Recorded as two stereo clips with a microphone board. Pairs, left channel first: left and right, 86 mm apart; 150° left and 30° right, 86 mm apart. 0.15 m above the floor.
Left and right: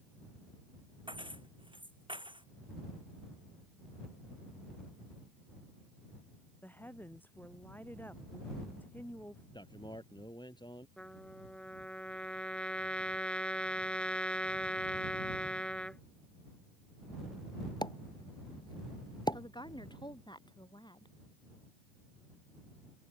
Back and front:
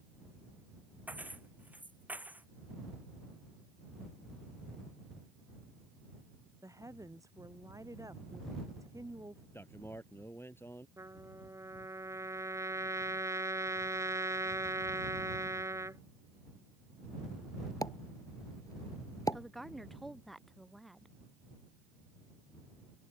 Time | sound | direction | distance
1.1 | keys jangling | 100° right | ?
6.6 | a woman speaking | 20° left | ?
9.5 | a man speaking | 90° left | ?
11.0 | a trumpet | 15° left | ?
17.8 | a pop | 110° left | ?
19.3 | a woman speaking | 60° left | ?